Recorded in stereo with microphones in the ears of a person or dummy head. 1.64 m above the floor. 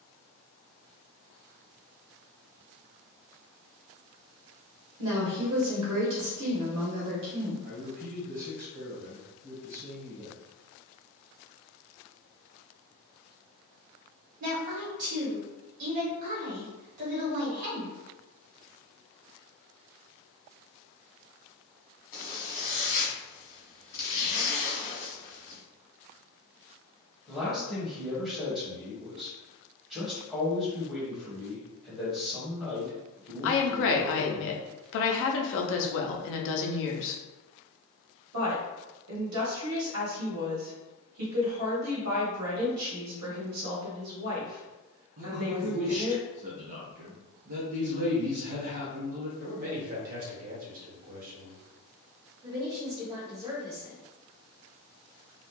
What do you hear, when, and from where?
5.0 s a woman speaking: 80° right, 1.0 m
7.7 s a man speaking: 55° right (ahead or behind), 1.2 m
14.4 s a woman speaking: 40° right (ahead or behind), 1.4 m
22.1 s a zipper: 40° left (ahead or behind), 1.2 m
27.3 s a man speaking: centre (ahead or behind), 1.1 m
33.4 s a woman speaking: 65° left (ahead or behind), 0.5 m
38.3 s a woman speaking: 85° right, 1.0 m
45.2 s a man speaking: 50° right (ahead or behind), 1.1 m
49.4 s a man speaking: 50° right (ahead or behind), 1.2 m
52.4 s a woman speaking: 20° right (ahead or behind), 1.0 m